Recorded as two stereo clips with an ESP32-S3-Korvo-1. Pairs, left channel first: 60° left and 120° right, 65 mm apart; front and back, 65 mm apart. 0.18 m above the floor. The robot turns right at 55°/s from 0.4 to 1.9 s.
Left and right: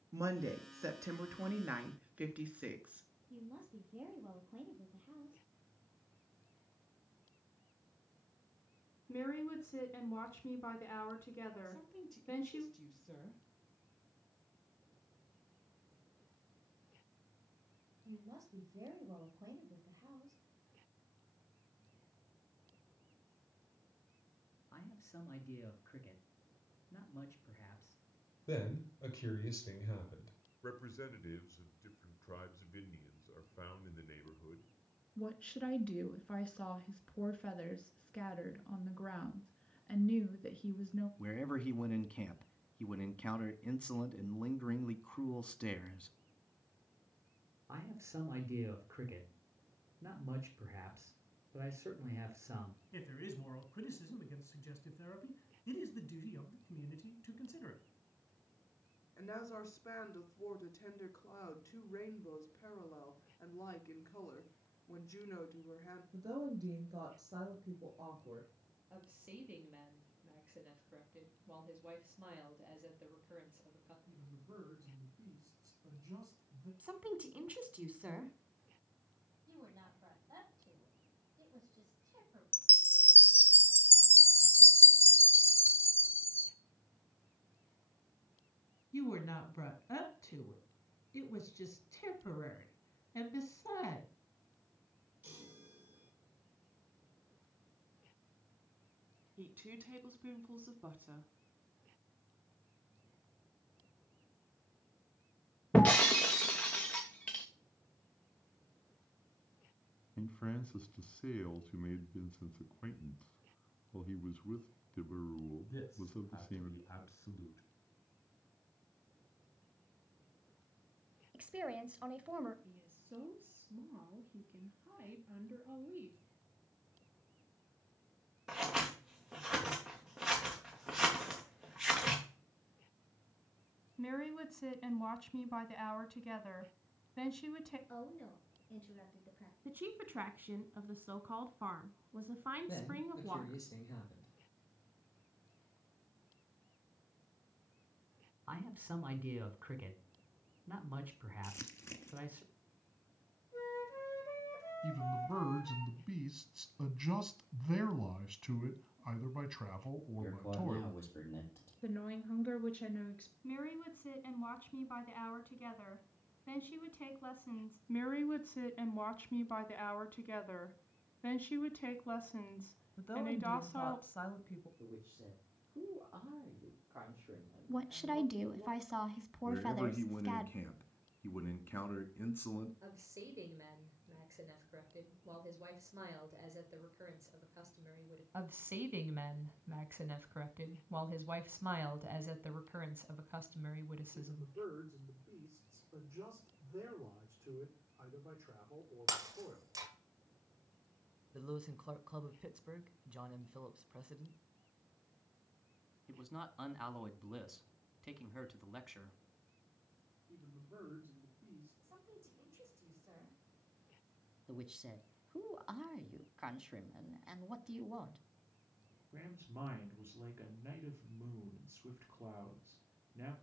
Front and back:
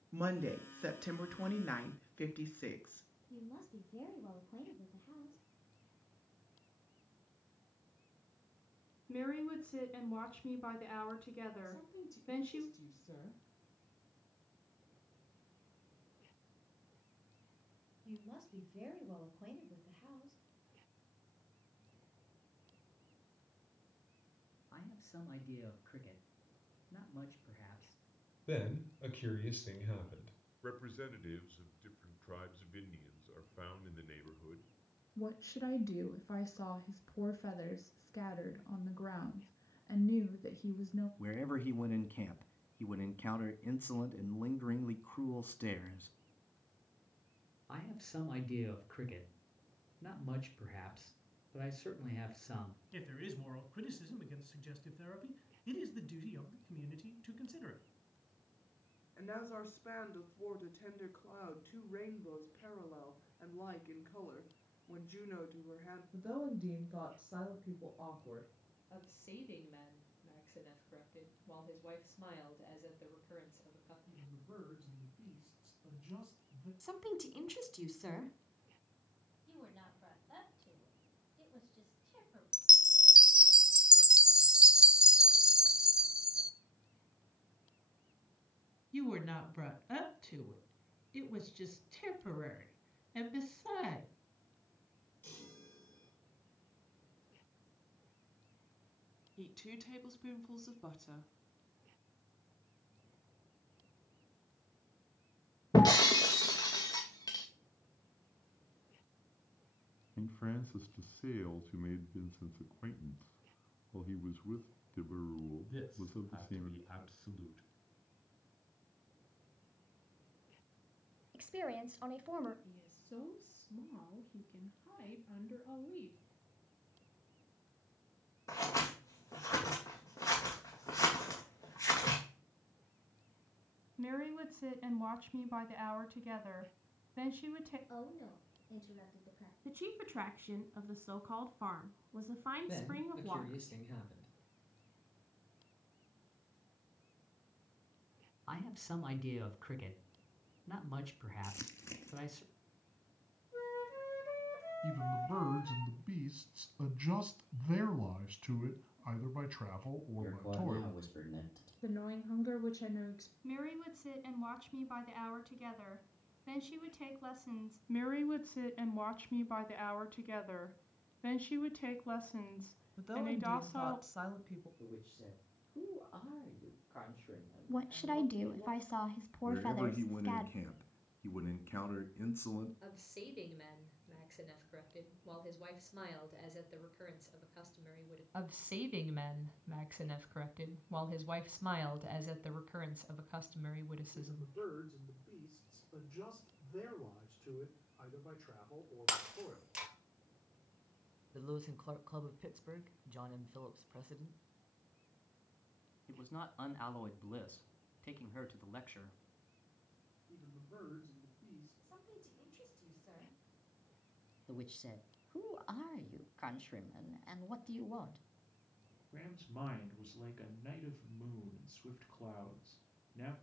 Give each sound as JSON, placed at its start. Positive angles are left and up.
{"t": 0.1, "sound": "a woman speaking", "azimuth_deg": -140, "distance_m": 2.0}
{"t": 3.3, "sound": "a woman speaking", "azimuth_deg": -50, "distance_m": 4.0}
{"t": 9.1, "sound": "a woman speaking", "azimuth_deg": 60, "distance_m": 1.7}
{"t": 11.7, "sound": "a woman speaking", "azimuth_deg": -25, "distance_m": 4.5}
{"t": 18.1, "sound": "a woman speaking", "azimuth_deg": -95, "distance_m": 3.5}
{"t": 24.7, "sound": "a man speaking", "azimuth_deg": 30, "distance_m": 3.0}
{"t": 28.5, "sound": "a man speaking", "azimuth_deg": 60, "distance_m": 3.5}
{"t": 30.6, "sound": "a man speaking", "azimuth_deg": 65, "distance_m": 1.9}
{"t": 35.2, "sound": "a woman speaking", "azimuth_deg": -10, "distance_m": 2.5}
{"t": 41.2, "sound": "a man speaking", "azimuth_deg": 10, "distance_m": 1.1}
{"t": 47.7, "sound": "a man speaking", "azimuth_deg": -85, "distance_m": 3.5}
{"t": 52.9, "sound": "a man speaking", "azimuth_deg": 75, "distance_m": 2.5}
{"t": 59.2, "sound": "a woman speaking", "azimuth_deg": 45, "distance_m": 2.0}
{"t": 66.1, "sound": "a woman speaking", "azimuth_deg": -110, "distance_m": 6.5}
{"t": 68.9, "sound": "a woman speaking", "azimuth_deg": -55, "distance_m": 4.5}
{"t": 74.1, "sound": "a man speaking", "azimuth_deg": -100, "distance_m": 6.0}
{"t": 76.8, "sound": "a woman speaking", "azimuth_deg": -90, "distance_m": 1.6}
{"t": 79.5, "sound": "a woman speaking", "azimuth_deg": -95, "distance_m": 7.0}
{"t": 82.5, "sound": "a chime", "azimuth_deg": 105, "distance_m": 0.5}
{"t": 88.9, "sound": "a woman speaking", "azimuth_deg": 80, "distance_m": 2.5}
{"t": 95.2, "sound": "a chime", "azimuth_deg": -60, "distance_m": 7.0}
{"t": 99.4, "sound": "a woman speaking", "azimuth_deg": -85, "distance_m": 1.4}
{"t": 105.7, "sound": "breaking glass", "azimuth_deg": -5, "distance_m": 2.5}
{"t": 110.2, "sound": "a man speaking", "azimuth_deg": 15, "distance_m": 1.1}
{"t": 115.7, "sound": "a man speaking", "azimuth_deg": 75, "distance_m": 2.5}
{"t": 121.3, "sound": "a woman speaking", "azimuth_deg": -150, "distance_m": 1.1}
{"t": 122.6, "sound": "a woman speaking", "azimuth_deg": -65, "distance_m": 2.5}
{"t": 128.5, "sound": "scissors", "azimuth_deg": -40, "distance_m": 3.5}
{"t": 134.0, "sound": "a woman speaking", "azimuth_deg": 135, "distance_m": 1.1}
{"t": 137.9, "sound": "a woman speaking", "azimuth_deg": 0, "distance_m": 3.0}
{"t": 139.7, "sound": "a woman speaking", "azimuth_deg": -155, "distance_m": 1.3}
{"t": 142.7, "sound": "a man speaking", "azimuth_deg": 65, "distance_m": 3.0}
{"t": 148.5, "sound": "a man speaking", "azimuth_deg": -90, "distance_m": 1.9}
{"t": 151.4, "sound": "crumpling", "azimuth_deg": 30, "distance_m": 1.3}
{"t": 153.5, "sound": "a flute", "azimuth_deg": 35, "distance_m": 4.0}
{"t": 154.8, "sound": "a man speaking", "azimuth_deg": 175, "distance_m": 1.3}
{"t": 160.2, "sound": "a man speaking", "azimuth_deg": 15, "distance_m": 5.5}
{"t": 161.8, "sound": "a woman speaking", "azimuth_deg": -5, "distance_m": 2.5}
{"t": 163.4, "sound": "a woman speaking", "azimuth_deg": 90, "distance_m": 1.9}
{"t": 167.9, "sound": "a woman speaking", "azimuth_deg": 40, "distance_m": 1.3}
{"t": 173.0, "sound": "a woman speaking", "azimuth_deg": 90, "distance_m": 1.4}
{"t": 174.8, "sound": "a man speaking", "azimuth_deg": -70, "distance_m": 6.5}
{"t": 177.7, "sound": "a woman speaking", "azimuth_deg": -35, "distance_m": 1.4}
{"t": 179.4, "sound": "a man speaking", "azimuth_deg": 25, "distance_m": 1.5}
{"t": 182.8, "sound": "a woman speaking", "azimuth_deg": -90, "distance_m": 3.5}
{"t": 188.3, "sound": "a woman speaking", "azimuth_deg": -130, "distance_m": 1.3}
{"t": 194.1, "sound": "a man speaking", "azimuth_deg": -75, "distance_m": 9.0}
{"t": 199.1, "sound": "breaking glass", "azimuth_deg": -105, "distance_m": 1.8}
{"t": 201.3, "sound": "a man speaking", "azimuth_deg": -155, "distance_m": 1.0}
{"t": 206.1, "sound": "a man speaking", "azimuth_deg": -35, "distance_m": 1.6}
{"t": 210.3, "sound": "a man speaking", "azimuth_deg": -65, "distance_m": 7.0}
{"t": 211.8, "sound": "a woman speaking", "azimuth_deg": -75, "distance_m": 9.0}
{"t": 214.5, "sound": "a man speaking", "azimuth_deg": -55, "distance_m": 1.2}
{"t": 219.1, "sound": "a man speaking", "azimuth_deg": -70, "distance_m": 4.0}